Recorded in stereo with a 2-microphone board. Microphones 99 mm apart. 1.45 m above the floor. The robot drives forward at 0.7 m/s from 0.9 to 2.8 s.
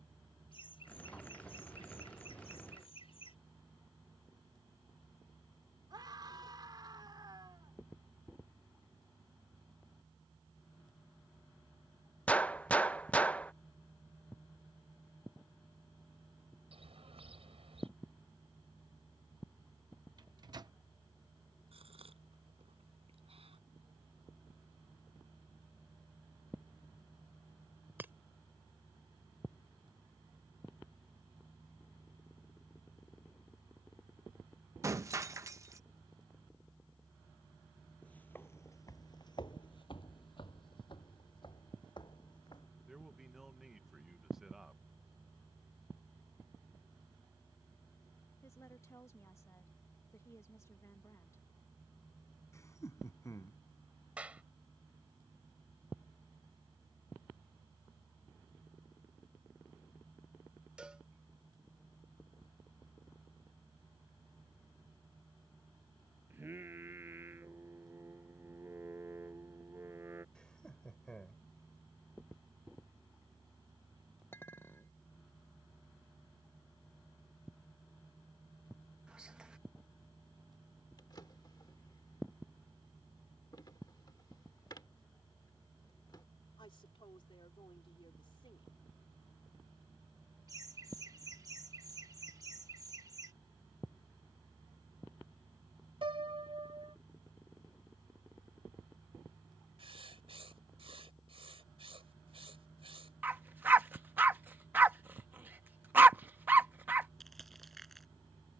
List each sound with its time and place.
0.5 s laughter: 65° left (ahead or behind); by 3.4 s 75° left (ahead or behind)
5.9 s a scream: 45° right (ahead or behind)
12.3 s a gunshot: 15° left (ahead or behind)
16.7 s a bird: 75° right (ahead or behind)
20.2 s a microwave: 45° right (ahead or behind)
21.7 s a gasp: 80° right
28.0 s breaking glass: 20° right (ahead or behind)
34.8 s breaking glass: 30° right (ahead or behind)
38.0 s footsteps: 15° left (ahead or behind); by 42.7 s 50° left (ahead or behind)
42.9 s a man speaking: 5° right (ahead or behind)
48.4 s a woman speaking: 30° left (ahead or behind)
52.5 s laughter: 30° left (ahead or behind)
54.2 s a clap: 15° right (ahead or behind)
60.8 s a cowbell: 10° right (ahead or behind)
66.3 s singing: 25° right (ahead or behind)
70.3 s laughter: 5° left (ahead or behind)
74.3 s a clink: 25° left (ahead or behind)
79.1 s whispering: 10° right (ahead or behind)
81.0 s a drawer: 45° left (ahead or behind)
86.6 s a woman speaking: 55° left (ahead or behind)
90.5 s laughter: 35° right (ahead or behind)
96.0 s a piano: 65° right (ahead or behind)
99.8 s writing: 75° right (ahead or behind)
103.2 s a dog barking: 20° right (ahead or behind)
107.2 s crushing: 5° left (ahead or behind)